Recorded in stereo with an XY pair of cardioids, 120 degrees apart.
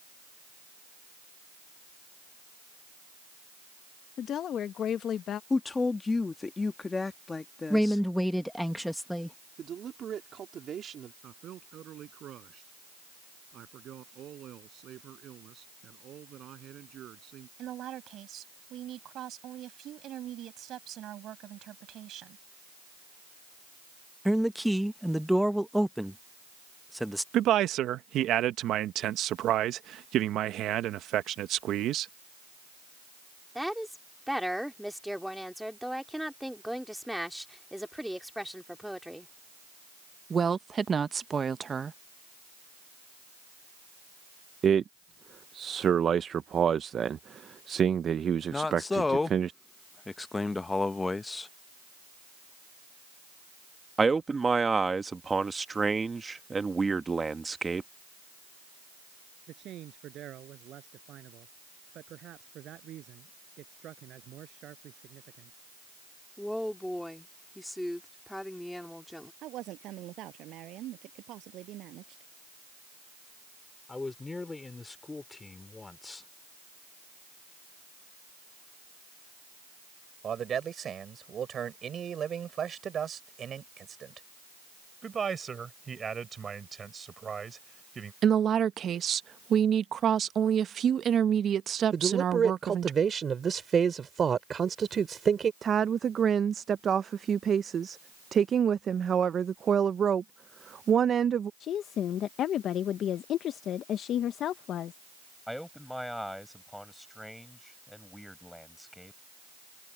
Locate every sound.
4.2 s a woman speaking: 55° left
5.5 s a woman speaking: 20° left
7.7 s a woman speaking: 5° left
9.6 s a man speaking: 50° right
11.2 s a man speaking: 55° right
17.6 s a woman speaking: 60° right
24.2 s a man speaking: straight ahead
27.3 s a man speaking: 65° right
33.5 s a woman speaking: straight ahead
40.3 s a woman speaking: 30° right
44.6 s a man speaking: 40° right
48.5 s a man speaking: 20° left
54.0 s a man speaking: 20° right
59.5 s a man speaking: 60° right
66.4 s a woman speaking: 5° left
69.4 s a woman speaking: 70° right
73.9 s a man speaking: 20° left
80.2 s a man speaking: 45° right
85.0 s a man speaking: 30° right
88.2 s a woman speaking: 45° right
91.9 s a man speaking: 35° right
95.6 s a woman speaking: 40° right
101.6 s a woman speaking: 60° left
105.5 s a man speaking: 5° left